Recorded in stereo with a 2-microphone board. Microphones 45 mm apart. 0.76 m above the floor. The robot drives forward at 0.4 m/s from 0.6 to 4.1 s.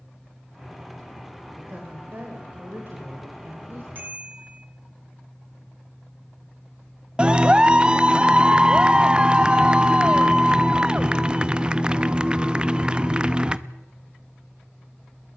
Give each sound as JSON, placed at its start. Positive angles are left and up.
{"t": 1.6, "sound": "a woman speaking", "side_deg": -45, "distance_m": 4.5}
{"t": 4.0, "sound": "a bicycle bell", "side_deg": -50, "distance_m": 8.0}
{"t": 7.2, "sound": "a clap", "side_deg": -25, "distance_m": 0.8}